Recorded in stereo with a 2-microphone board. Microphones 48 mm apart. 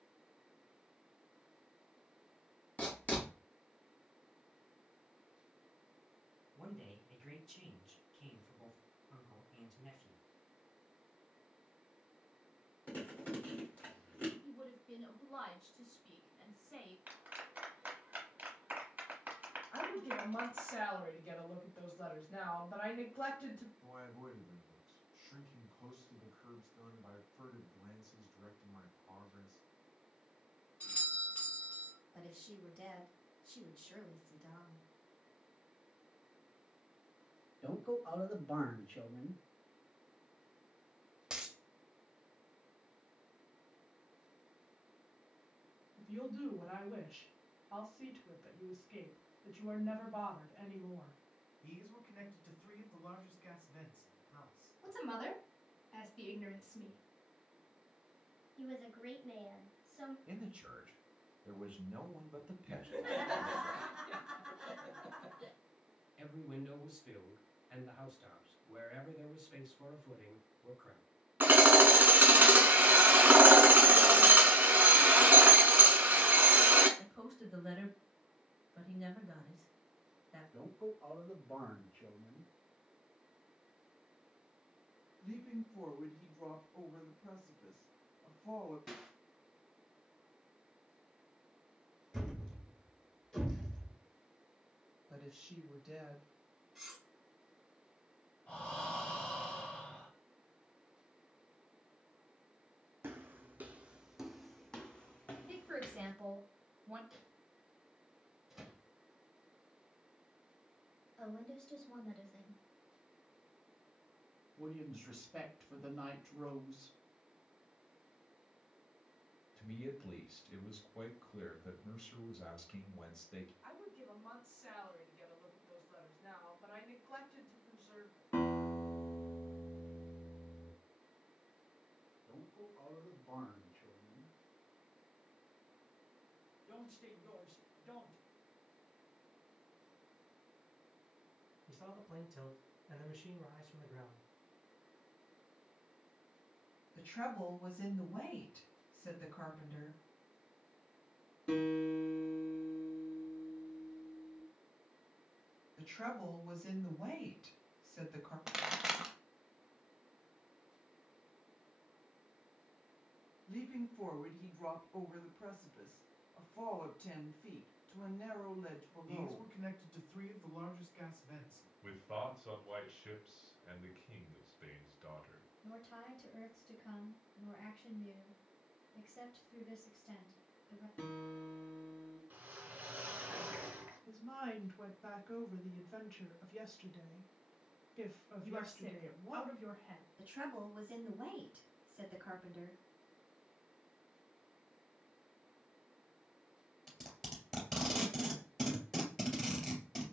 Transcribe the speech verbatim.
One day, a great change came for both uncle and nephew. He would have been obliged to speak and say, I would give a month's salary to get a look at those letters now, but I neglected to... Oh, I avoided them books, shrinking close to the curbstone by furtive glances directing my progress. But if she were dead, she would surely see Dom. Don't go out of the barn, children. If you'll do what I wish, I'll see to it that you escape, that you are never bothered anymore. These were connected to three of the largest gas vents in the palace. What's a mother? asked the ignorant Smee. He was a great man. Some... In the church, there was no one but the peasants. Every window was filled, and the housetops, wherever there was space for a footing, were crowded. I posted the letter, but he never got it. That... Don't go out of the barn, children. Leaping forward, he dropped over the precipice. A fall of... But if she were dead... Take, for example, one... A window's just one other thing. William's respect for the knight rose. To me, at least, it was quite clear that Mercer was asking whence they... I would give a month's salary to get a look at those letters now, but I neglected to preserve them. Don't go out of the barn, children. Don't stay indoors. Don't. He saw the plane tilt and the machine rise from the ground. The trouble was in the weight, said the carpenter. The trouble was in the weight, said the carpenter. Leaping forward, he dropped over the precipice, a fall of ten feet, to a narrow ledge below. These were connected to three of the largest gas vents. With thoughts on white ships and the king of Spain's daughter. Nor tied to earths to come, nor action new, except through this extent, the re- His mind went back over the adventure of yesterday. If of you yesterday are sick, it was out of your head. The trouble was in the weight, said the carpenter.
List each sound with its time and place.
2.8 s writing: 35° left (ahead or behind), 1.5 m
6.5 s a man speaking: 10° left (ahead or behind), 2.5 m
12.9 s chewing: 40° left (ahead or behind), 2 m
14.4 s a woman speaking: 10° left (ahead or behind), 0.9 m
17.1 s a clap: 40° right (ahead or behind), 1.4 m
19.7 s a woman speaking: 30° left (ahead or behind), 1.3 m
23.8 s a man speaking: centre (ahead or behind), 1.8 m
30.8 s a doorbell: 35° left (ahead or behind), 2.5 m
32.1 s a woman speaking: 15° left (ahead or behind), 1.7 m
37.6 s a man speaking: 20° left (ahead or behind), 1.1 m
41.3 s a dropped coin: 15° right (ahead or behind), 0.5 m
46.0 s a woman speaking: centre (ahead or behind), 1.6 m
51.6 s a man speaking: 35° left (ahead or behind), 2.5 m
54.8 s a woman speaking: 15° left (ahead or behind), 1.9 m
58.6 s a woman speaking: 10° left (ahead or behind), 2.5 m
60.3 s a man speaking: 25° right (ahead or behind), 1.0 m
62.7 s laughter: 10° right (ahead or behind), 1.8 m
66.2 s a man speaking: 5° left (ahead or behind), 2 m
71.4 s hammering: 45° right (ahead or behind), 0.5 m
77.0 s a woman speaking: 5° right (ahead or behind), 1.0 m
80.5 s a man speaking: 30° left (ahead or behind), 1.0 m
85.2 s a woman speaking: 15° left (ahead or behind), 1.2 m
88.9 s a snare drum: 10° left (ahead or behind), 2.5 m
92.1 s a thud: 10° left (ahead or behind), 1.6 m
95.1 s a woman speaking: 10° right (ahead or behind), 1.1 m
96.8 s cutlery clinking: centre (ahead or behind), 0.8 m
98.5 s breathing: 30° left (ahead or behind), 1.4 m
103.0 s footsteps: 55° right (ahead or behind), 0.8 m; by 106.1 s 45° left (ahead or behind), 1.3 m
105.5 s a woman speaking: 25° right (ahead or behind), 1.7 m
107.1 s a microwave: centre (ahead or behind), 2 m
111.2 s a woman speaking: 20° left (ahead or behind), 1.1 m
114.6 s a woman speaking: centre (ahead or behind), 0.9 m
119.6 s a man speaking: 15° left (ahead or behind), 0.9 m
123.6 s a woman speaking: 20° left (ahead or behind), 2.5 m
128.3 s a guitar: 60° left (ahead or behind), 0.9 m
132.3 s a man speaking: 35° left (ahead or behind), 2.5 m
136.7 s a man speaking: 20° left (ahead or behind), 2 m
141.7 s a man speaking: 5° left (ahead or behind), 2.5 m
146.9 s a woman speaking: 40° left (ahead or behind), 2 m
151.5 s a guitar: 30° left (ahead or behind), 1.5 m
155.8 s a woman speaking: 5° left (ahead or behind), 1.7 m
158.5 s a pop: 10° right (ahead or behind), 0.6 m
163.5 s a woman speaking: 30° left (ahead or behind), 1.3 m
169.1 s a man speaking: 25° left (ahead or behind), 1.6 m
171.8 s a man speaking: 10° right (ahead or behind), 1.3 m
175.6 s a woman speaking: 10° left (ahead or behind), 1.2 m
181.0 s a guitar: 35° left (ahead or behind), 1.2 m
182.3 s a whoosh: 45° right (ahead or behind), 0.7 m
184.1 s a woman speaking: 10° left (ahead or behind), 1.2 m
188.4 s a woman speaking: 5° right (ahead or behind), 0.9 m
190.2 s a woman speaking: 35° right (ahead or behind), 1.6 m
196.9 s tape being pulled: 10° left (ahead or behind), 2.0 m